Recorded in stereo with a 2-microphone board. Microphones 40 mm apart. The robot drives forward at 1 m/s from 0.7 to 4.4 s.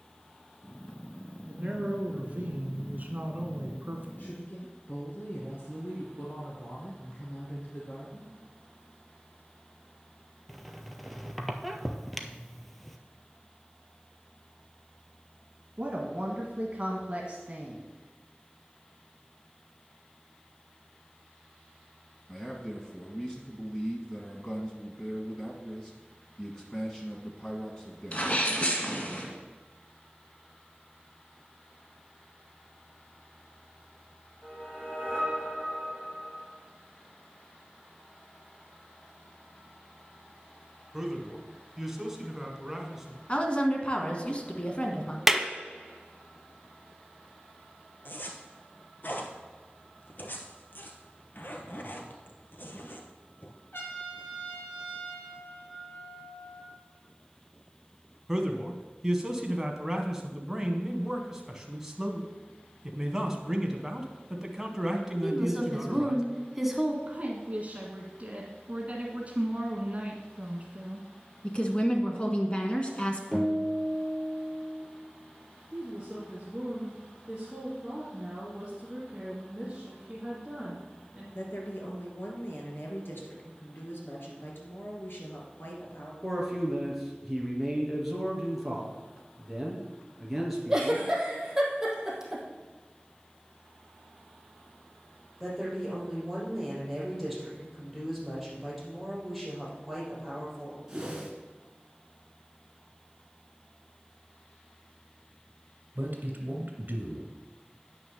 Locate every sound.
1.5 s a man speaking: 30° right (ahead or behind), 2.5 m; by 4.1 s 45° right (ahead or behind), 1.9 m
4.2 s a woman speaking: 55° left (ahead or behind), 1.8 m
10.5 s a squeak: centre (ahead or behind), 1.0 m
15.8 s a woman speaking: 30° right (ahead or behind), 1.4 m
22.3 s a man speaking: 15° left (ahead or behind), 1.3 m
28.1 s a sneeze: 35° left (ahead or behind), 2.5 m
34.4 s a whoosh: 35° left (ahead or behind), 4.5 m
40.9 s a man speaking: 10° right (ahead or behind), 1.7 m
43.3 s a woman speaking: 30° left (ahead or behind), 1.4 m
45.3 s a clap: 10° right (ahead or behind), 0.8 m
48.0 s a zipper: 55° left (ahead or behind), 1.4 m
53.7 s a trumpet: 70° left (ahead or behind), 3 m
58.3 s a man speaking: 10° right (ahead or behind), 1.1 m
65.2 s a woman speaking: 10° right (ahead or behind), 1.6 m
67.1 s a woman speaking: 35° right (ahead or behind), 1.6 m
71.4 s a woman speaking: 30° left (ahead or behind), 1.5 m
73.3 s a guitar: 5° left (ahead or behind), 4.5 m
75.7 s a woman speaking: 15° right (ahead or behind), 2.5 m
81.3 s a woman speaking: 65° left (ahead or behind), 3 m
86.2 s a man speaking: centre (ahead or behind), 3 m
90.7 s a giggle: 15° right (ahead or behind), 2 m
95.4 s a woman speaking: centre (ahead or behind), 4.5 m
100.9 s a whoosh: 15° right (ahead or behind), 2.5 m
106.0 s a man speaking: 55° right (ahead or behind), 2.5 m